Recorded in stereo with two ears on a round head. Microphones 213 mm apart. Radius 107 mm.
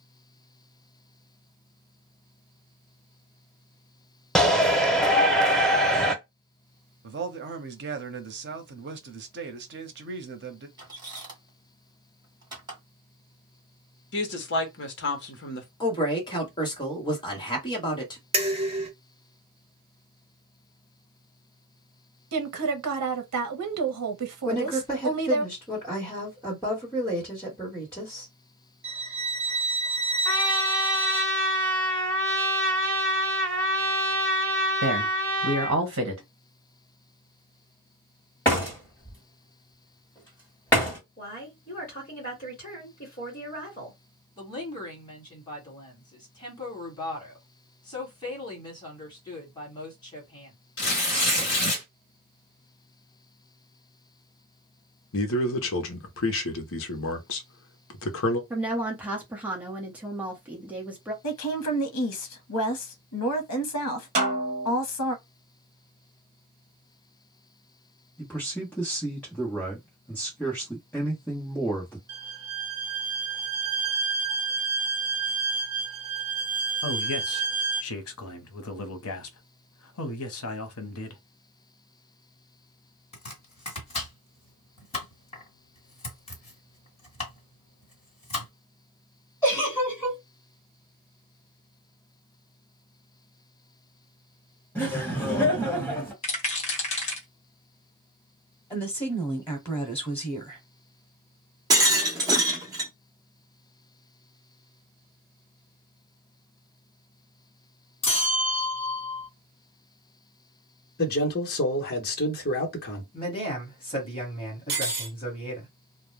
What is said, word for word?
With all the armies gathered in the south and west of the state, it stands to reason that them did... She's disliked Miss Thompson from the... Oberyn, Count Erskine, was unhappy about it. Jim could have got out of that window hole before when this. When Agrippa had only finished there... what I have above related at Berytus, there, we are all fitted. Why? You are talking about the return before the arrival. The lingering mentioned by the lens is tempo rubato, so fatally misunderstood by most Chopin. Neither of the children appreciated these remarks, but the colonel... From now on past Brahano and into Amalfi, the day was bright. They came from the east, west, north, and south. All saw... He perceived the sea to the right, and scarcely anything more of the... Oh, yes, she exclaimed with a little gasp. Oh, yes, I often did. And the signaling apparatus was here. The gentle soul had stood throughout the con. Madame, said the young man, addressing Zobeida.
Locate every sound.
4.3 s a shout: centre (ahead or behind), 0.5 m
7.0 s a man speaking: 50° right (ahead or behind), 0.7 m
10.8 s a squeak: 20° right (ahead or behind), 1.1 m
14.1 s a woman speaking: 50° left (ahead or behind), 0.8 m
15.8 s a man speaking: 20° left (ahead or behind), 1.1 m
18.3 s dishes clattering: 25° right (ahead or behind), 0.6 m
22.3 s a woman speaking: 75° right (ahead or behind), 0.7 m
24.4 s a woman speaking: 10° left (ahead or behind), 1.2 m
28.8 s a violin: 5° right (ahead or behind), 0.9 m
30.2 s a trumpet: 10° left (ahead or behind), 1.7 m
34.8 s a man speaking: 55° right (ahead or behind), 1.1 m
38.5 s a door slam: 10° left (ahead or behind), 1.5 m
41.2 s a woman speaking: 30° left (ahead or behind), 1.2 m
44.4 s a woman speaking: 20° left (ahead or behind), 1.4 m
50.8 s tearing paper: 50° left (ahead or behind), 1.6 m
55.1 s a man speaking: 55° left (ahead or behind), 0.6 m
58.5 s a woman speaking: 5° right (ahead or behind), 0.8 m
61.2 s a woman speaking: 70° left (ahead or behind), 0.8 m
64.2 s a snare drum: 25° right (ahead or behind), 1.1 m
68.2 s a man speaking: 5° left (ahead or behind), 0.9 m
72.1 s a violin: 80° right, 0.7 m
76.8 s a man speaking: 65° left (ahead or behind), 0.7 m
83.1 s chopping: 25° left (ahead or behind), 1.5 m
89.4 s a giggle: 10° left (ahead or behind), 1.5 m
94.8 s laughter: 10° left (ahead or behind), 1.6 m
96.2 s a rattle: 30° left (ahead or behind), 0.8 m
98.7 s a woman speaking: 5° left (ahead or behind), 0.7 m
101.7 s a rattle: 15° right (ahead or behind), 0.8 m
108.0 s a bell: 25° left (ahead or behind), 1.0 m
111.0 s a man speaking: 40° left (ahead or behind), 1.0 m
113.1 s a man speaking: 25° left (ahead or behind), 1.3 m
114.7 s cutlery clinking: 40° right (ahead or behind), 0.7 m